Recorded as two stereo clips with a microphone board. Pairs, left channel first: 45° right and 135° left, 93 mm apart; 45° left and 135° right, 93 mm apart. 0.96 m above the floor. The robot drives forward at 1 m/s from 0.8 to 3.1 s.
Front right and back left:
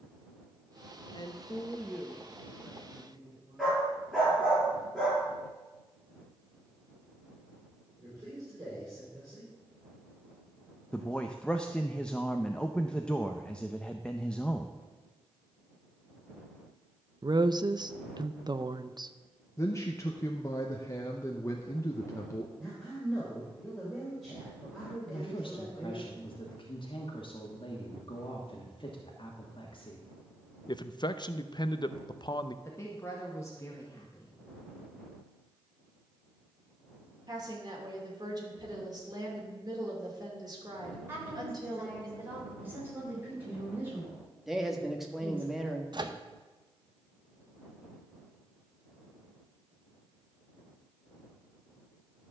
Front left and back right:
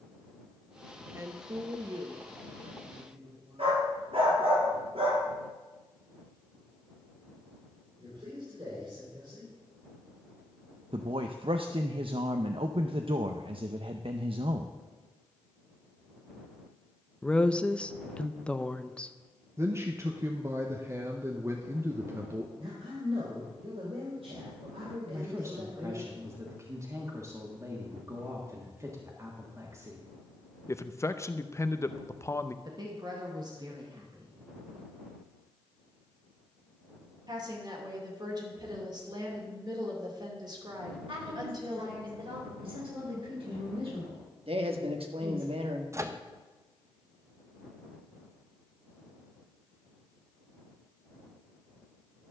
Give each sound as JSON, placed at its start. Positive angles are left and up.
{"t": 1.1, "sound": "a woman speaking", "azimuth_deg": -70, "distance_m": 0.9}
{"t": 3.6, "sound": "a dog barking", "azimuth_deg": -140, "distance_m": 4.0}
{"t": 8.0, "sound": "a man speaking", "azimuth_deg": -170, "distance_m": 5.0}
{"t": 10.9, "sound": "a man speaking", "azimuth_deg": -125, "distance_m": 0.5}
{"t": 17.2, "sound": "a woman speaking", "azimuth_deg": 120, "distance_m": 0.5}
{"t": 19.6, "sound": "a man speaking", "azimuth_deg": -85, "distance_m": 0.8}
{"t": 22.6, "sound": "a man speaking", "azimuth_deg": -135, "distance_m": 3.0}
{"t": 25.1, "sound": "a woman speaking", "azimuth_deg": -75, "distance_m": 1.4}
{"t": 30.7, "sound": "a man speaking", "azimuth_deg": -10, "distance_m": 0.6}
{"t": 32.6, "sound": "a woman speaking", "azimuth_deg": -100, "distance_m": 1.5}
{"t": 37.3, "sound": "a woman speaking", "azimuth_deg": 180, "distance_m": 3.0}
{"t": 41.1, "sound": "a woman speaking", "azimuth_deg": -160, "distance_m": 4.5}
{"t": 42.6, "sound": "a woman speaking", "azimuth_deg": -155, "distance_m": 6.0}
{"t": 44.5, "sound": "a man speaking", "azimuth_deg": -140, "distance_m": 1.4}
{"t": 45.9, "sound": "a microwave", "azimuth_deg": 170, "distance_m": 0.7}